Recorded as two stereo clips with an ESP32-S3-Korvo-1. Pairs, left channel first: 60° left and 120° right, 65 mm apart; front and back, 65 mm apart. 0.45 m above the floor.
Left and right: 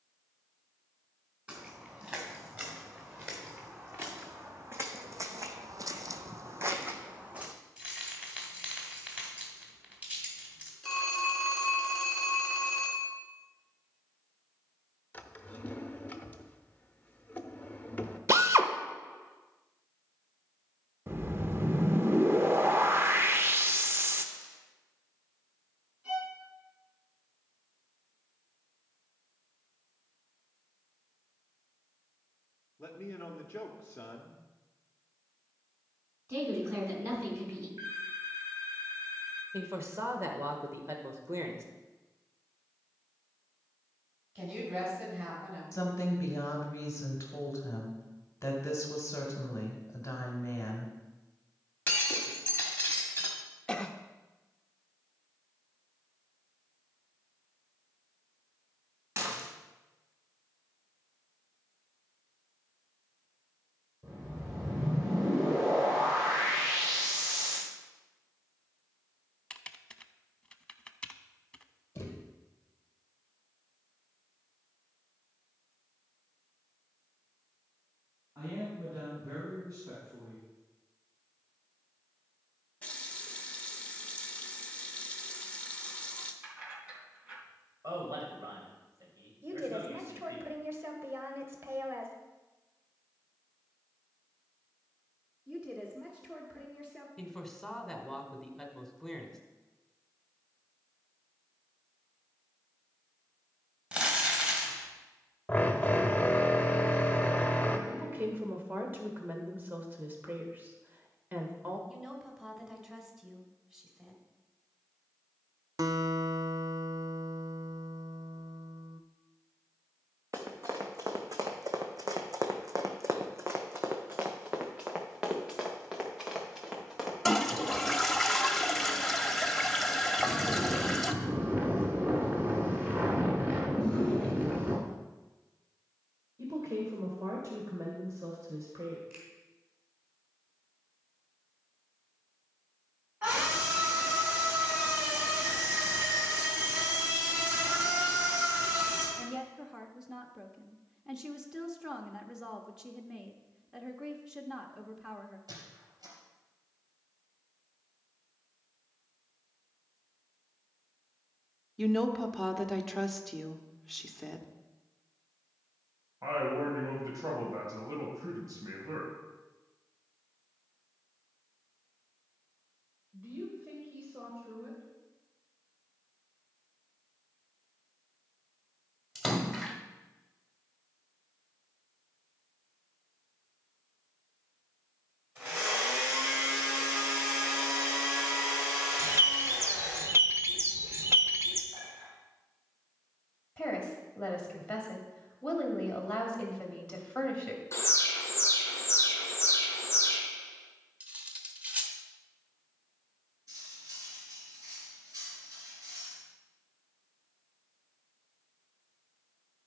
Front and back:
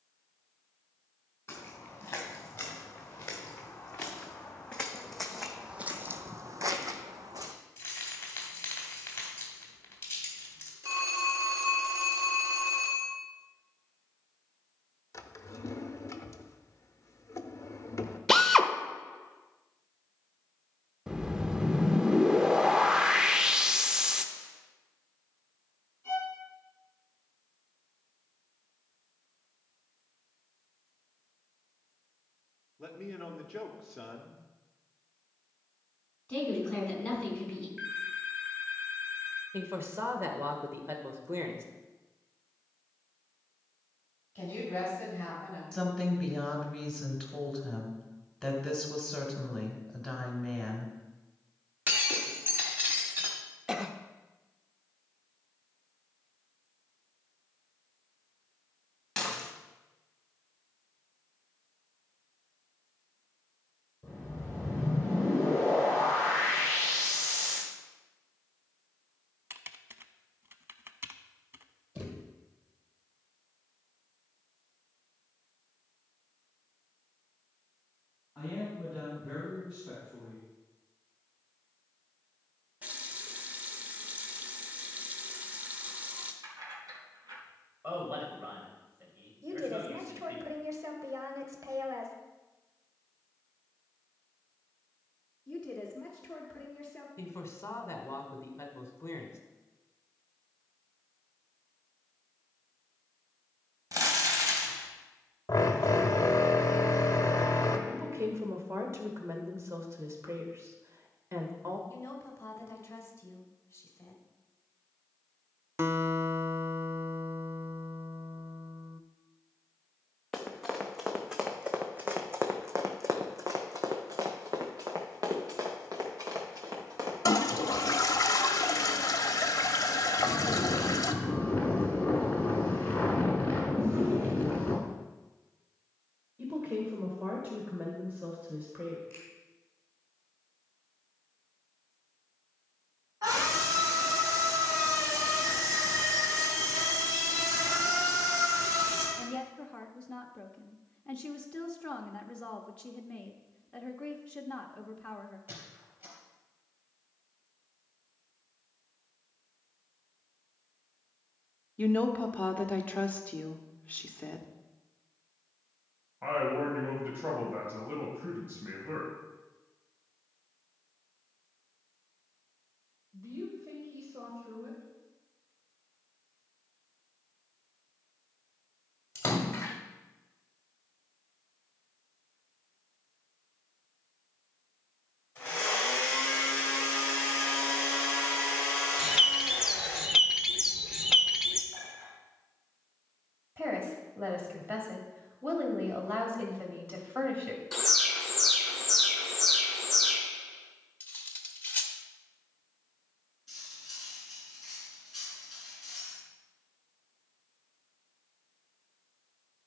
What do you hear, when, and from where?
1.5 s footsteps: 50° right, 4 m; by 7.5 s 170° left, 1.4 m
7.8 s keys jangling: 50° right, 2 m
10.8 s a phone ringing: 145° left, 3 m
15.1 s a drawer: 5° left, 0.6 m
18.3 s a drill: 85° right, 0.6 m
21.1 s a whoosh: 110° right, 0.6 m
26.0 s a violin: 55° right, 4.5 m
32.8 s a man speaking: 95° left, 0.9 m
36.3 s a woman speaking: 70° right, 3.5 m
37.8 s a phone ringing: 100° right, 3.5 m
39.5 s a man speaking: 145° right, 1.3 m
44.4 s a woman speaking: 60° right, 4 m
45.7 s a woman speaking: 100° left, 1.8 m
51.9 s breaking glass: 125° left, 1.7 m
53.7 s a cough: 115° left, 0.7 m
59.2 s dishes clattering: 80° right, 1.8 m
64.0 s a whoosh: 65° right, 5.5 m
69.5 s typing on a keyboard: 135° left, 0.5 m
72.0 s a thud: 120° left, 2.5 m
78.3 s a man speaking: 80° right, 4.5 m
82.8 s a running tap: 125° left, 0.9 m
86.4 s keys jangling: 170° left, 3.5 m
87.8 s a man speaking: 130° right, 2.5 m
89.4 s a woman speaking: 165° right, 1.6 m
95.5 s a woman speaking: 55° right, 1.4 m
97.2 s a man speaking: 20° right, 1.5 m
103.9 s crumpling: 170° left, 1.9 m
105.5 s a drill: straight ahead, 0.9 m
107.9 s a woman speaking: 170° right, 1.6 m
111.9 s a woman speaking: 40° right, 2 m
115.8 s a guitar: 130° right, 0.5 m
120.3 s running footsteps: 85° right, 1.8 m; by 127.2 s 155° left, 3 m
127.2 s a toilet flushing: 25° right, 0.6 m
130.2 s snoring: 60° right, 1.6 m
133.8 s a drawer: 135° left, 1.9 m
136.4 s a woman speaking: 125° right, 1.6 m
139.1 s a finger snap: 55° right, 3.5 m
143.2 s a scream: 175° left, 4 m
149.2 s a woman speaking: 50° right, 0.8 m
155.5 s a squeak: 125° right, 3.5 m
161.8 s a woman speaking: 25° right, 0.9 m
166.2 s a man speaking: 125° right, 2 m
173.1 s a woman speaking: 175° right, 2 m
179.2 s a splash: 30° right, 1.5 m
185.3 s a blender: 60° right, 4 m
189.0 s a bird: 105° right, 0.7 m
191.7 s a clink: 115° right, 3.5 m
193.6 s a woman speaking: 135° left, 2 m
197.7 s an alarm: 90° left, 2.0 m
201.0 s cutlery clinking: 55° right, 1.0 m
203.5 s cutlery clinking: 90° right, 4 m